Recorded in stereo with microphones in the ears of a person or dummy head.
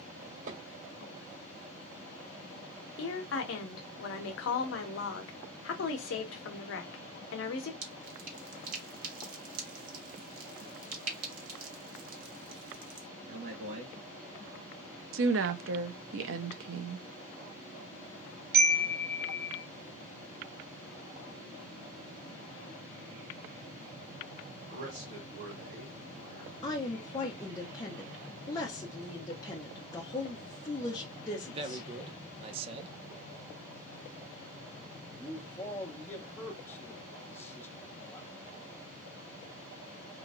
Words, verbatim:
Here I end what I may call my log, happily saved from the wreck, and I resume. Now, my boy. Soon after, the end came. Arrested were they? I am quite independent, blessedly independent of the whole foolish business. Very good, I said. You fall to get hurt, Sister.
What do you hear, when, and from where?
0.2 s a drawer: 65° right (ahead or behind), 1.7 m
3.0 s a woman speaking: 65° left (ahead or behind), 0.8 m
7.8 s dripping: 45° right (ahead or behind), 1.4 m
13.3 s a man speaking: 55° right (ahead or behind), 1.8 m
15.1 s a woman speaking: 60° right (ahead or behind), 0.5 m
18.5 s a chime: 55° right (ahead or behind), 1.3 m
24.7 s a man speaking: 55° right (ahead or behind), 1.6 m
26.6 s a woman speaking: 25° left (ahead or behind), 0.6 m
31.5 s a man speaking: 30° right (ahead or behind), 0.7 m
35.2 s a man speaking: 15° left (ahead or behind), 0.9 m